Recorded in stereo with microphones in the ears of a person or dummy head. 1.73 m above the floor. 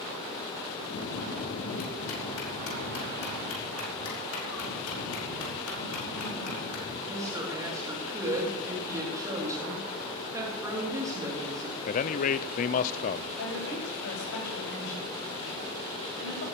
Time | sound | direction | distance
0.9 | a bell | 90° left | 4.5 m
7.1 | a woman speaking | 15° right (ahead or behind) | 4 m
11.9 | a man speaking | 45° left (ahead or behind) | 0.7 m
13.4 | a woman speaking | 70° left (ahead or behind) | 7.5 m